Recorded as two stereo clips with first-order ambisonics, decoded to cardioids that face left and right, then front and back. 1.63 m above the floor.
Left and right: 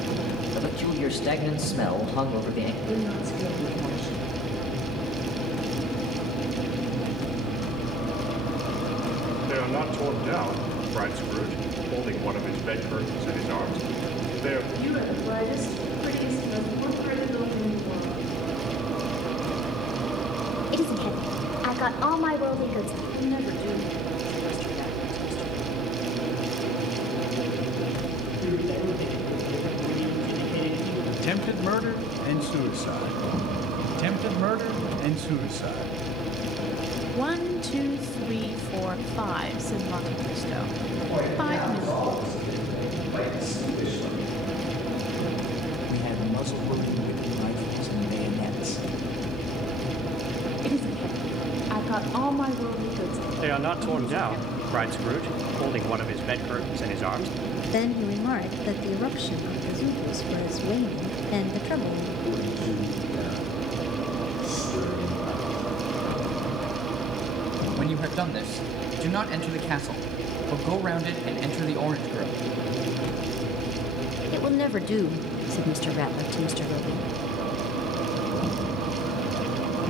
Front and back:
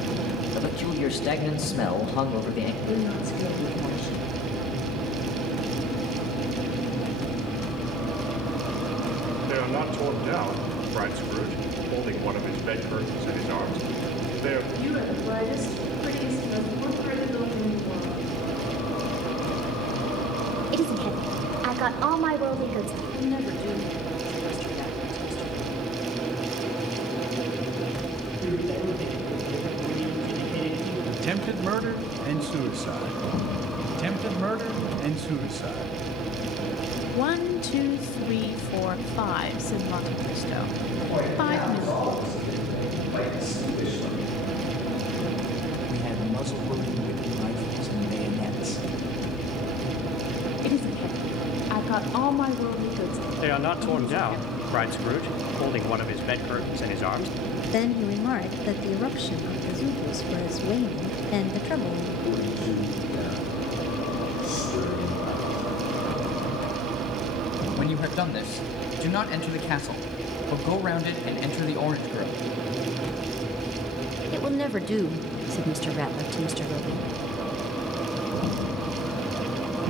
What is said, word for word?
The peculiar stagnant smell hung over the anchor. Do not scale with caution. They are not torn down, cried Scrooge, holding one of his bed curtains in his arms. They are... You are the brightest, prettiest, most one-hearted little thing in the world. It isn't heavy. I got all my worldly goods. You never do. Attempted murder and suicide. Attempted murder and suicide. One, two, three, four, five, said Monte Cristo. Five minutes. We have muzzle-loading whipping rifles and bayonets. It isn't heavy. I got all my worldly goods. They are not torn down, cried Scrooge, holding one of his bed curtains in his arms. Then he remarked that the eruption of Vesuvius was waning, and the trouble When you have done this, do not enter the castle, but go round it and enter the orange grove. It will never do, said Mister Rattlin to Mister Roby.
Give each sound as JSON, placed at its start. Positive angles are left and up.
{"t": 0.6, "sound": "a man speaking", "azimuth_deg": 45, "distance_m": 1.7}
{"t": 2.8, "sound": "a woman speaking", "azimuth_deg": 10, "distance_m": 3.0}
{"t": 9.5, "sound": "a man speaking", "azimuth_deg": 175, "distance_m": 1.8}
{"t": 14.7, "sound": "a woman speaking", "azimuth_deg": 70, "distance_m": 5.5}
{"t": 20.7, "sound": "a woman speaking", "azimuth_deg": 140, "distance_m": 1.1}
{"t": 23.0, "sound": "a woman speaking", "azimuth_deg": 65, "distance_m": 3.0}
{"t": 28.4, "sound": "a man speaking", "azimuth_deg": 125, "distance_m": 8.0}
{"t": 31.1, "sound": "a man speaking", "azimuth_deg": 125, "distance_m": 0.8}
{"t": 33.8, "sound": "a man speaking", "azimuth_deg": -110, "distance_m": 1.0}
{"t": 37.1, "sound": "a woman speaking", "azimuth_deg": 5, "distance_m": 0.6}
{"t": 40.9, "sound": "a man speaking", "azimuth_deg": 50, "distance_m": 5.5}
{"t": 45.9, "sound": "a man speaking", "azimuth_deg": 85, "distance_m": 1.6}
{"t": 50.6, "sound": "a woman speaking", "azimuth_deg": 10, "distance_m": 0.8}
{"t": 53.4, "sound": "a man speaking", "azimuth_deg": -25, "distance_m": 0.6}
{"t": 57.7, "sound": "a woman speaking", "azimuth_deg": 50, "distance_m": 0.6}
{"t": 62.2, "sound": "a man speaking", "azimuth_deg": 45, "distance_m": 4.0}
{"t": 67.8, "sound": "a man speaking", "azimuth_deg": -20, "distance_m": 1.1}
{"t": 74.3, "sound": "a woman speaking", "azimuth_deg": 95, "distance_m": 0.7}